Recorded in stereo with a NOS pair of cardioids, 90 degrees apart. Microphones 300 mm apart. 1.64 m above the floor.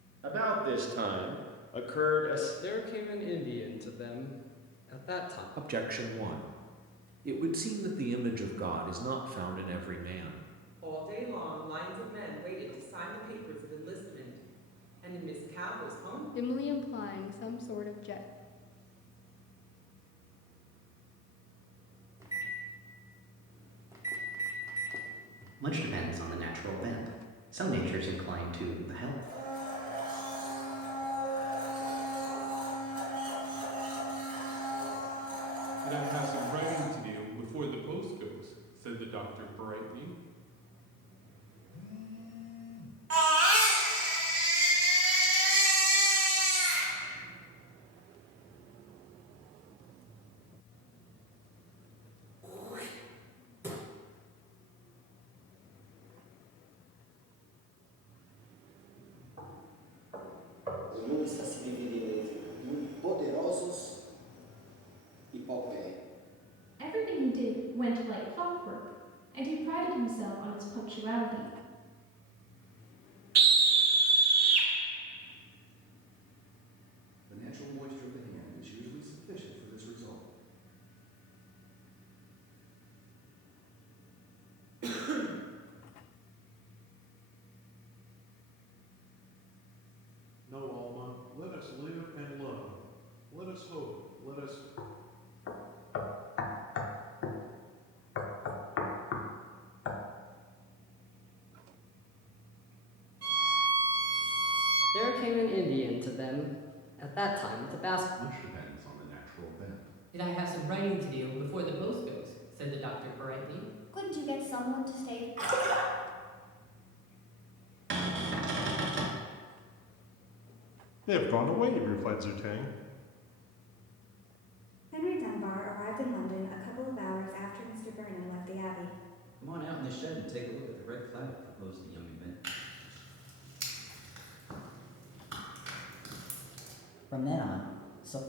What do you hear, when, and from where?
0.2 s a man speaking: 60° right, 1.0 m; by 2.5 s 60° left, 0.8 m
2.6 s a man speaking: 35° left, 0.6 m
5.6 s a man speaking: 30° right, 0.6 m
10.8 s a woman speaking: 35° right, 1.2 m
16.4 s a woman speaking: 40° left, 0.5 m
22.2 s a microwave: 10° right, 0.6 m
25.6 s a man speaking: 40° right, 1.0 m
29.2 s a blender: 25° right, 1.6 m
35.8 s a man speaking: 55° right, 0.9 m
41.7 s a phone buzzing: 60° left, 0.9 m
43.1 s a baby crying: 50° right, 1.3 m
52.4 s throat clearing: 5° right, 0.9 m
59.4 s knocking: 25° right, 1.1 m
60.9 s a man speaking: 45° right, 1.1 m
66.8 s a woman speaking: 30° right, 1.6 m
73.3 s a scream: 60° right, 1.0 m
77.3 s a man speaking: 35° right, 1.0 m
84.8 s a cough: 55° right, 1.0 m
90.4 s a man speaking: 15° right, 0.7 m
94.8 s knocking: 50° left, 0.6 m
103.2 s a violin: 55° right, 1.4 m
104.9 s a man speaking: 5° left, 0.6 m
108.2 s a man speaking: 70° right, 0.8 m
110.1 s a man speaking: 60° right, 1.2 m
113.9 s a woman speaking: 15° left, 0.8 m
115.4 s a splash: 25° right, 0.9 m
117.9 s a cupboard door: 40° right, 0.8 m
121.1 s a man speaking: 65° left, 0.6 m
124.9 s a woman speaking: 25° left, 0.7 m
129.4 s a man speaking: 70° right, 1.4 m
132.4 s tearing paper: 40° right, 1.4 m
137.1 s a man speaking: 15° left, 0.8 m